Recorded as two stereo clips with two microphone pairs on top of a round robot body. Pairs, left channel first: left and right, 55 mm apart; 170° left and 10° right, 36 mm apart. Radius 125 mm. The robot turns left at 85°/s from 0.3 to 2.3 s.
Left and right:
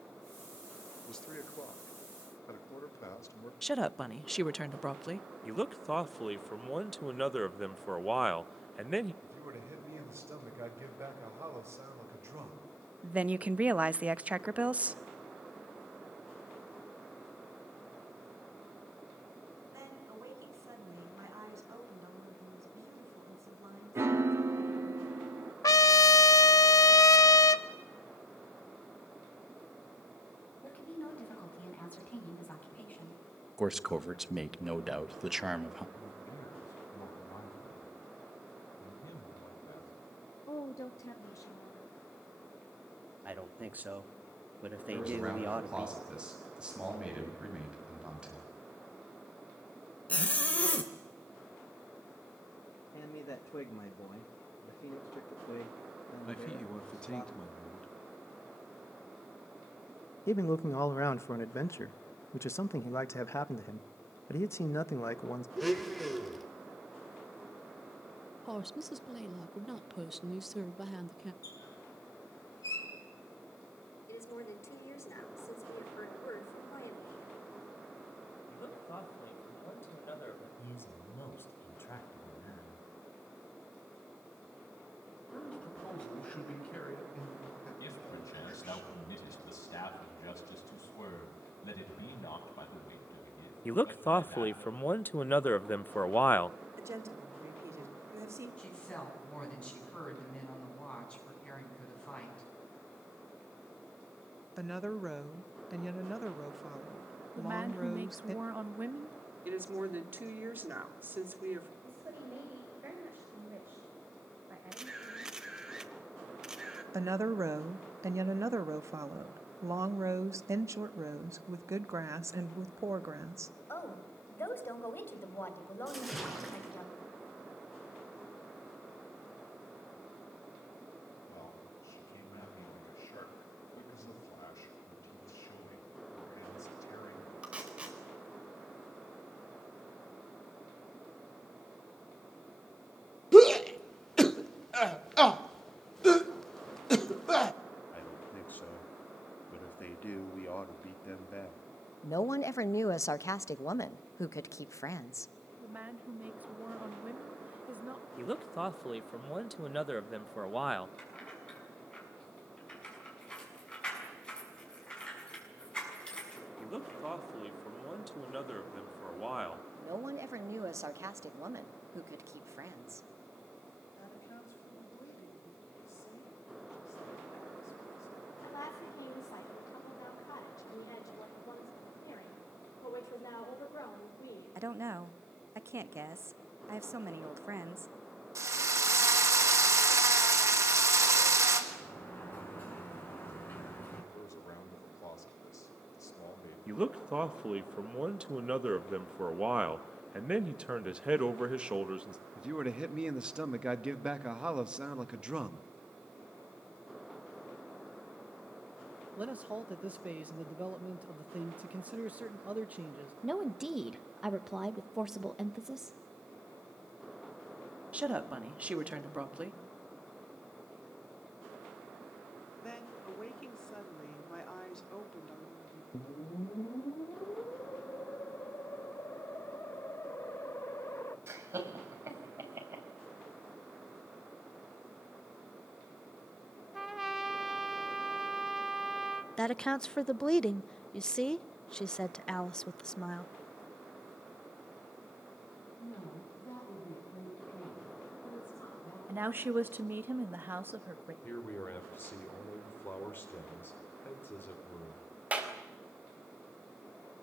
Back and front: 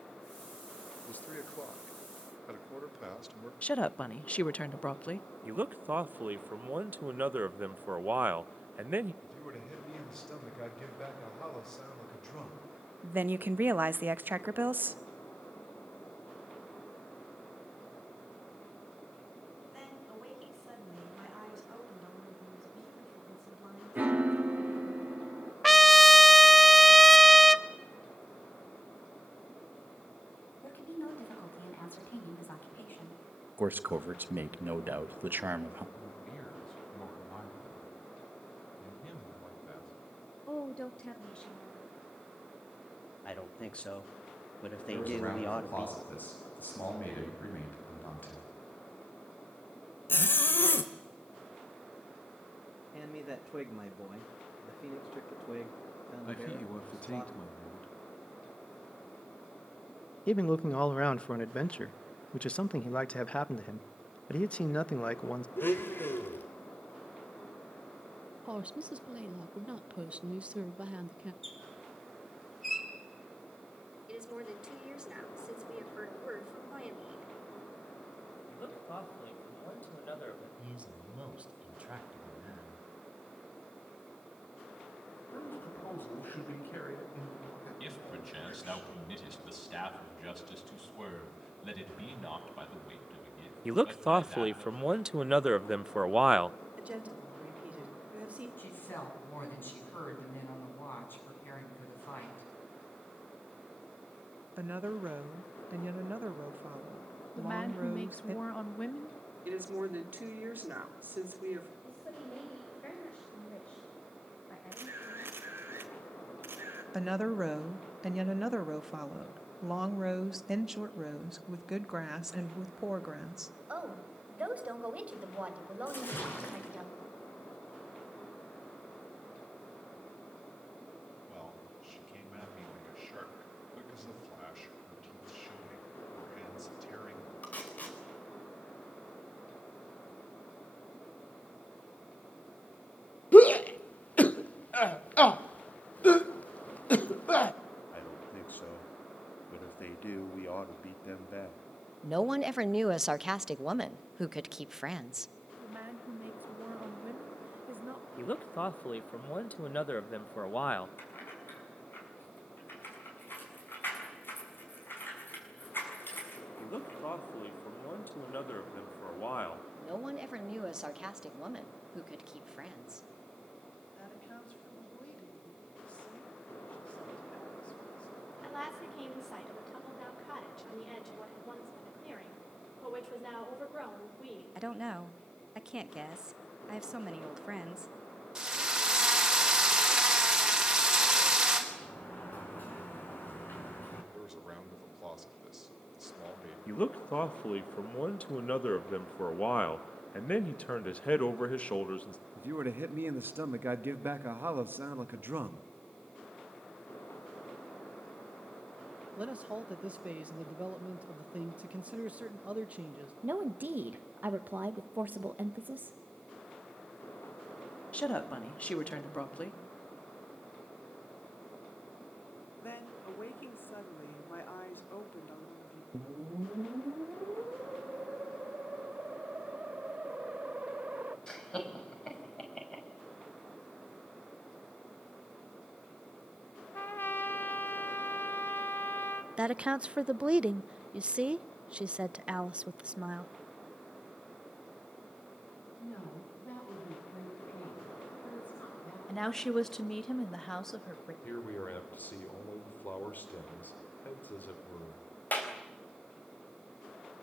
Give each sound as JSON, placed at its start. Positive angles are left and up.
{"t": 1.1, "sound": "a man speaking", "azimuth_deg": 180, "distance_m": 1.8}
{"t": 3.6, "sound": "a woman speaking", "azimuth_deg": -175, "distance_m": 0.6}
{"t": 5.5, "sound": "a man speaking", "azimuth_deg": -10, "distance_m": 0.7}
{"t": 9.2, "sound": "a man speaking", "azimuth_deg": -120, "distance_m": 5.0}
{"t": 13.0, "sound": "a woman speaking", "azimuth_deg": -35, "distance_m": 0.9}
{"t": 19.7, "sound": "a woman speaking", "azimuth_deg": -105, "distance_m": 7.0}
{"t": 23.9, "sound": "a piano", "azimuth_deg": -60, "distance_m": 1.3}
{"t": 25.6, "sound": "a trumpet", "azimuth_deg": 80, "distance_m": 0.5}
{"t": 30.6, "sound": "a woman speaking", "azimuth_deg": 150, "distance_m": 7.0}
{"t": 33.6, "sound": "a man speaking", "azimuth_deg": -15, "distance_m": 1.1}
{"t": 36.0, "sound": "a man speaking", "azimuth_deg": 100, "distance_m": 4.5}
{"t": 40.5, "sound": "a woman speaking", "azimuth_deg": 110, "distance_m": 1.5}
{"t": 43.2, "sound": "a man speaking", "azimuth_deg": -140, "distance_m": 1.8}
{"t": 44.9, "sound": "a man speaking", "azimuth_deg": -160, "distance_m": 6.5}
{"t": 50.1, "sound": "a zipper", "azimuth_deg": 150, "distance_m": 1.6}
{"t": 52.9, "sound": "a man speaking", "azimuth_deg": 70, "distance_m": 1.4}
{"t": 56.2, "sound": "a man speaking", "azimuth_deg": 170, "distance_m": 1.4}
{"t": 60.3, "sound": "a man speaking", "azimuth_deg": 125, "distance_m": 0.9}
{"t": 65.6, "sound": "a blender", "azimuth_deg": 180, "distance_m": 2.0}
{"t": 68.5, "sound": "a woman speaking", "azimuth_deg": -35, "distance_m": 1.0}
{"t": 71.4, "sound": "a squeak", "azimuth_deg": 85, "distance_m": 4.5}
{"t": 74.1, "sound": "a woman speaking", "azimuth_deg": 60, "distance_m": 4.0}
{"t": 78.5, "sound": "a man speaking", "azimuth_deg": 135, "distance_m": 5.5}
{"t": 80.6, "sound": "a man speaking", "azimuth_deg": 45, "distance_m": 3.0}
{"t": 85.3, "sound": "a man speaking", "azimuth_deg": 160, "distance_m": 7.0}
{"t": 87.8, "sound": "a man speaking", "azimuth_deg": 85, "distance_m": 7.0}
{"t": 93.7, "sound": "a man speaking", "azimuth_deg": 60, "distance_m": 0.5}
{"t": 96.8, "sound": "a woman speaking", "azimuth_deg": -65, "distance_m": 3.0}
{"t": 98.6, "sound": "a woman speaking", "azimuth_deg": 160, "distance_m": 10.0}
{"t": 104.6, "sound": "a woman speaking", "azimuth_deg": -15, "distance_m": 0.9}
{"t": 107.3, "sound": "a woman speaking", "azimuth_deg": -135, "distance_m": 1.3}
{"t": 109.5, "sound": "a woman speaking", "azimuth_deg": -45, "distance_m": 2.5}
{"t": 111.8, "sound": "a woman speaking", "azimuth_deg": -135, "distance_m": 4.5}
{"t": 114.7, "sound": "a camera shutter", "azimuth_deg": -5, "distance_m": 1.1}
{"t": 116.9, "sound": "a woman speaking", "azimuth_deg": -95, "distance_m": 1.2}
{"t": 123.7, "sound": "a woman speaking", "azimuth_deg": 40, "distance_m": 3.0}
{"t": 125.9, "sound": "a splash", "azimuth_deg": 180, "distance_m": 7.0}
{"t": 131.3, "sound": "a man speaking", "azimuth_deg": 80, "distance_m": 5.5}
{"t": 137.4, "sound": "tape being pulled", "azimuth_deg": -155, "distance_m": 5.5}
{"t": 143.3, "sound": "a shout", "azimuth_deg": 180, "distance_m": 1.1}
{"t": 147.9, "sound": "a man speaking", "azimuth_deg": 150, "distance_m": 1.7}
{"t": 152.0, "sound": "a woman speaking", "azimuth_deg": 70, "distance_m": 0.9}
{"t": 155.6, "sound": "a woman speaking", "azimuth_deg": -40, "distance_m": 1.6}
{"t": 158.2, "sound": "a man speaking", "azimuth_deg": -170, "distance_m": 0.7}
{"t": 161.0, "sound": "keys jangling", "azimuth_deg": 160, "distance_m": 6.5}
{"t": 166.6, "sound": "a man speaking", "azimuth_deg": 180, "distance_m": 1.9}
{"t": 169.8, "sound": "a woman speaking", "azimuth_deg": -85, "distance_m": 1.7}
{"t": 174.0, "sound": "a woman speaking", "azimuth_deg": 115, "distance_m": 7.5}
{"t": 178.4, "sound": "a woman speaking", "azimuth_deg": 90, "distance_m": 4.0}
{"t": 184.6, "sound": "a woman speaking", "azimuth_deg": -85, "distance_m": 1.1}
{"t": 188.3, "sound": "a drill", "azimuth_deg": -85, "distance_m": 4.5}
{"t": 191.7, "sound": "a sliding door", "azimuth_deg": 145, "distance_m": 6.0}
{"t": 194.1, "sound": "a man speaking", "azimuth_deg": 70, "distance_m": 3.5}
{"t": 196.7, "sound": "a man speaking", "azimuth_deg": -150, "distance_m": 1.1}
{"t": 202.4, "sound": "a man speaking", "azimuth_deg": -25, "distance_m": 1.0}
{"t": 209.2, "sound": "a man speaking", "azimuth_deg": -55, "distance_m": 1.0}
{"t": 213.2, "sound": "a woman speaking", "azimuth_deg": -25, "distance_m": 1.2}
{"t": 217.9, "sound": "a woman speaking", "azimuth_deg": -150, "distance_m": 2.0}
{"t": 222.6, "sound": "a woman speaking", "azimuth_deg": 165, "distance_m": 2.0}
{"t": 225.9, "sound": "a whoosh", "azimuth_deg": 40, "distance_m": 0.6}
{"t": 231.3, "sound": "laughter", "azimuth_deg": -120, "distance_m": 5.5}
{"t": 236.7, "sound": "a trumpet", "azimuth_deg": -175, "distance_m": 1.3}
{"t": 239.4, "sound": "a woman speaking", "azimuth_deg": 0, "distance_m": 0.6}
{"t": 245.8, "sound": "a woman speaking", "azimuth_deg": 145, "distance_m": 8.0}
{"t": 249.1, "sound": "a woman speaking", "azimuth_deg": -120, "distance_m": 1.9}
{"t": 251.2, "sound": "a man speaking", "azimuth_deg": 140, "distance_m": 4.0}
{"t": 255.3, "sound": "a clap", "azimuth_deg": -155, "distance_m": 4.5}